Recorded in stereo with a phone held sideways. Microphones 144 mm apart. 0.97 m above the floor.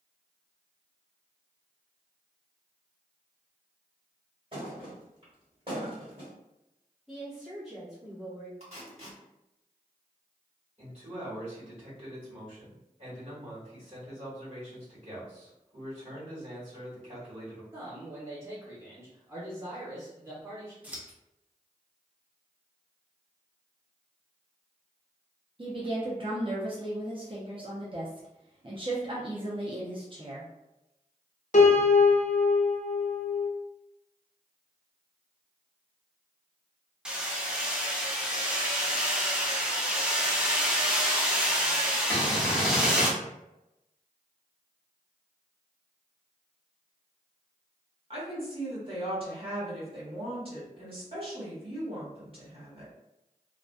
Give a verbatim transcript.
The insurgents we will re- In two hours he detected its motion, and in a month he sent his observations to Gauss, who returned as answer the calculated. Some, when they take revenge, are desirous the party. Sh- He began to drum nervously with his fingers on the desk and shift uneasily in his chair. I can see that they ought to have it if they want it, and especially if you want them to have it.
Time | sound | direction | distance
4.5 | a thud | 40° right (ahead or behind) | 1.4 m
7.1 | a woman speaking | 5° right (ahead or behind) | 1.6 m
8.6 | tape being pulled | 50° right (ahead or behind) | 1.7 m
10.8 | a man speaking | 40° right (ahead or behind) | 1.5 m
17.7 | a man speaking | 20° right (ahead or behind) | 1.5 m
20.8 | scissors | 10° right (ahead or behind) | 0.6 m
25.6 | a woman speaking | 35° right (ahead or behind) | 0.5 m
31.5 | a piano | 55° left (ahead or behind) | 0.5 m
37.0 | hammering | 5° right (ahead or behind) | 0.5 m
42.1 | a cupboard door | 5° left (ahead or behind) | 1.0 m
48.1 | a woman speaking | 40° right (ahead or behind) | 1.5 m